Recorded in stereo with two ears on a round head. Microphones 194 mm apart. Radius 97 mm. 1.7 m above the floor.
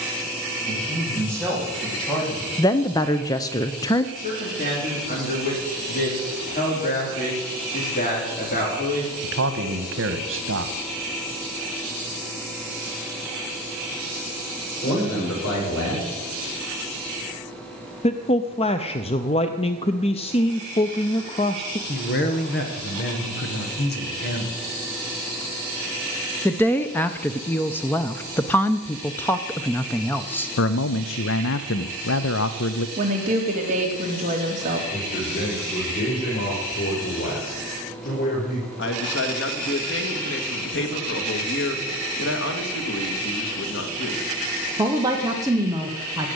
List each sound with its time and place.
0.7 s a man speaking: 5° left (ahead or behind), 4 m
2.6 s a woman speaking: 15° left (ahead or behind), 0.5 m
4.2 s a man speaking: 40° left (ahead or behind), 3.5 m
9.2 s a man speaking: 60° right (ahead or behind), 1.2 m
14.8 s a man speaking: 65° left (ahead or behind), 7.5 m
18.0 s a man speaking: 30° left (ahead or behind), 0.6 m
21.9 s a man speaking: 50° left (ahead or behind), 1.8 m
26.4 s a woman speaking: 10° left (ahead or behind), 0.6 m
30.6 s a man speaking: 65° left (ahead or behind), 0.5 m
33.0 s a woman speaking: 35° right (ahead or behind), 2.5 m
34.9 s a man speaking: 40° left (ahead or behind), 7 m
38.8 s a man speaking: 60° left (ahead or behind), 1.9 m
44.8 s a woman speaking: 15° right (ahead or behind), 1.1 m